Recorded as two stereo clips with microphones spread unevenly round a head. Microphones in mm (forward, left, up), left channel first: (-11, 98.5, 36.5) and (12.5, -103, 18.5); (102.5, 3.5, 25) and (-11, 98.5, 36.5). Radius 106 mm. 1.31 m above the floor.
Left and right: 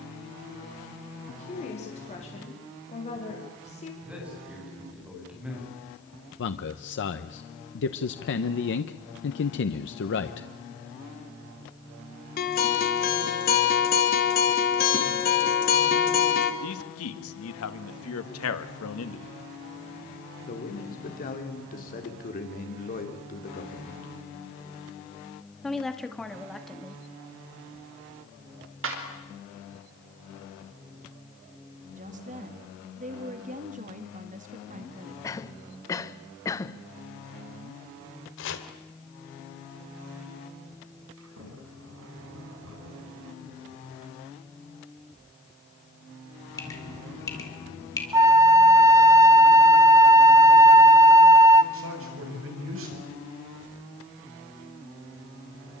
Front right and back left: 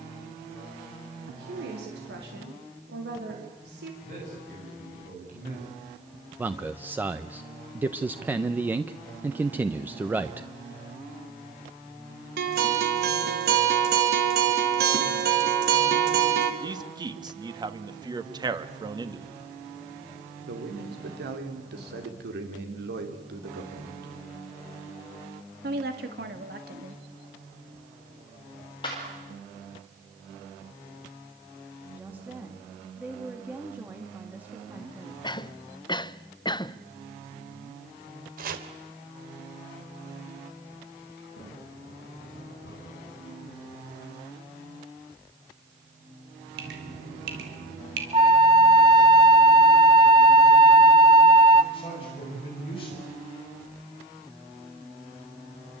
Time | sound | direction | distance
1.3 | a woman speaking | 155° left | 3.5 m
4.0 | a man speaking | 170° right | 10 m
6.4 | a man speaking | 60° left | 1.0 m
12.4 | a guitar | 145° left | 3 m
16.6 | a man speaking | 80° left | 2 m
20.5 | a man speaking | 145° left | 4 m
25.6 | a woman speaking | 175° right | 1.9 m
28.8 | a clap | 110° right | 4.5 m
32.0 | a woman speaking | 140° right | 1.8 m
35.2 | a cough | 20° left | 1.1 m
38.4 | chopping | 125° left | 2.5 m
41.2 | a sliding door | 65° right | 7.5 m
46.6 | dripping | 170° left | 3.5 m
48.1 | a flute | 160° right | 0.6 m
51.7 | a man speaking | 105° right | 7.5 m